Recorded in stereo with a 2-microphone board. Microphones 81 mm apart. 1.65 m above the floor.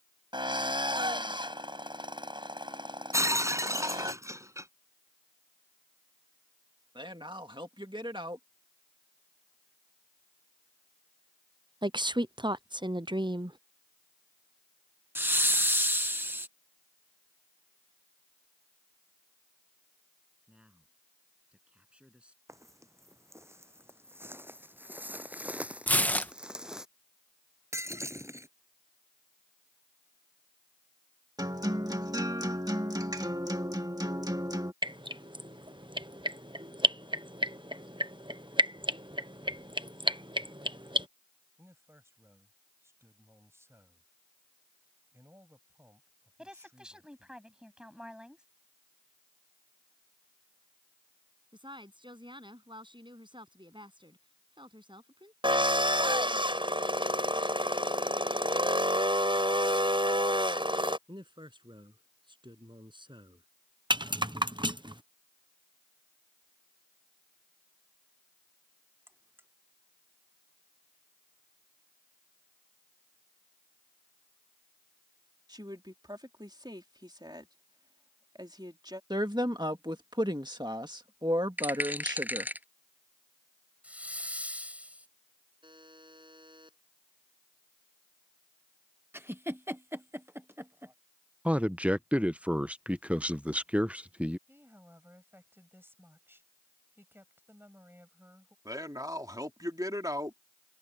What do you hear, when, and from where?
0.3 s a drill: 70° right (ahead or behind)
3.1 s breaking glass: 35° right (ahead or behind)
7.0 s a man speaking: 75° right (ahead or behind)
11.8 s a woman speaking: 65° right (ahead or behind)
15.2 s a hiss: 25° right (ahead or behind)
20.5 s a man speaking: 15° right (ahead or behind)
22.5 s footsteps: 40° right (ahead or behind); by 26.9 s 5° right (ahead or behind)
25.9 s tearing paper: 20° left (ahead or behind)
27.7 s breaking glass: 35° right (ahead or behind)
31.4 s a guitar: 50° right (ahead or behind)
34.8 s dripping: 75° right (ahead or behind)
41.6 s a man speaking: 30° right (ahead or behind)
46.4 s a woman speaking: 10° right (ahead or behind)
51.5 s a woman speaking: 70° right (ahead or behind)
55.4 s a drill: 85° right
61.1 s a man speaking: 70° right (ahead or behind)
63.9 s a rattle: 70° right (ahead or behind)
69.1 s a buzzer: 25° right (ahead or behind)
75.5 s a woman speaking: 60° right (ahead or behind)
79.1 s a woman speaking: 60° right (ahead or behind)
81.6 s a rattle: 20° right (ahead or behind)
83.8 s a hiss: 15° right (ahead or behind)
85.6 s a buzzer: 75° right (ahead or behind)
89.1 s a giggle: 30° right (ahead or behind)
91.5 s a man speaking: 15° right (ahead or behind)
94.5 s a woman speaking: 25° right (ahead or behind)
98.7 s a man speaking: 50° right (ahead or behind)